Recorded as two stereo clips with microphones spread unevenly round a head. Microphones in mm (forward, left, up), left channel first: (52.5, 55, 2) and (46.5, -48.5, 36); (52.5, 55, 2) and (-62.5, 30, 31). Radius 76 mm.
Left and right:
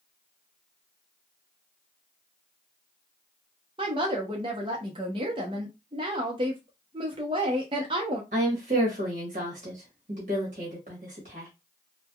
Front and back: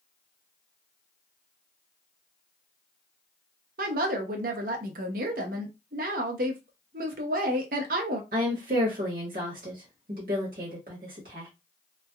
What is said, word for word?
My mother would never let me go near them, and now they've moved away, and I won't. I am fearfully exhausted and debilitated by this attack.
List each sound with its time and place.
3.8 s a woman speaking: 155° right, 0.7 m
8.3 s a woman speaking: 135° right, 1.2 m